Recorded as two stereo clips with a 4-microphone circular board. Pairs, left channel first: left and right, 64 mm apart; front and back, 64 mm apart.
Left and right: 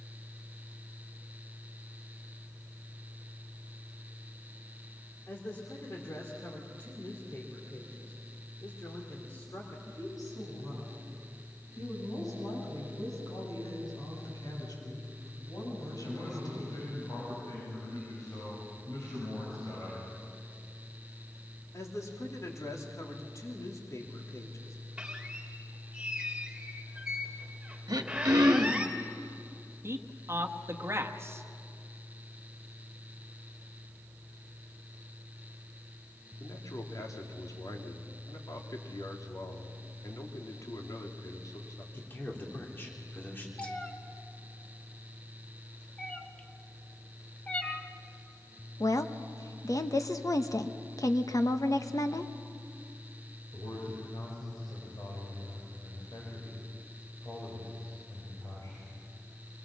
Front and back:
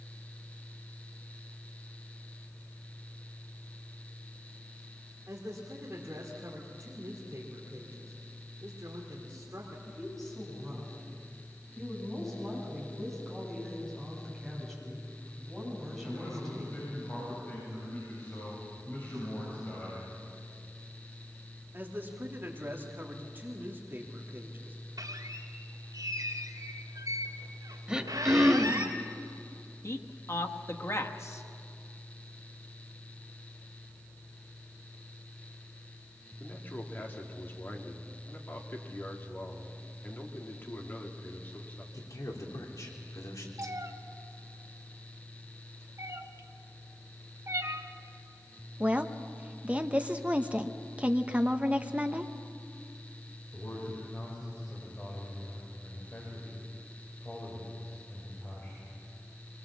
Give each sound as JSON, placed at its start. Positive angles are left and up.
{"t": 5.3, "sound": "a man speaking", "azimuth_deg": 130, "distance_m": 3.0}
{"t": 9.9, "sound": "a woman speaking", "azimuth_deg": 90, "distance_m": 8.0}
{"t": 16.0, "sound": "a man speaking", "azimuth_deg": 55, "distance_m": 7.5}
{"t": 21.7, "sound": "a man speaking", "azimuth_deg": 125, "distance_m": 2.5}
{"t": 25.0, "sound": "a squeak", "azimuth_deg": -170, "distance_m": 3.0}
{"t": 27.9, "sound": "throat clearing", "azimuth_deg": -100, "distance_m": 1.3}
{"t": 29.8, "sound": "a man speaking", "azimuth_deg": -40, "distance_m": 1.2}
{"t": 36.4, "sound": "a man speaking", "azimuth_deg": 60, "distance_m": 2.0}
{"t": 41.9, "sound": "a man speaking", "azimuth_deg": 30, "distance_m": 3.5}
{"t": 43.6, "sound": "a cat meowing", "azimuth_deg": 155, "distance_m": 1.1}
{"t": 48.8, "sound": "a woman speaking", "azimuth_deg": 115, "distance_m": 1.1}
{"t": 53.5, "sound": "a man speaking", "azimuth_deg": 65, "distance_m": 5.0}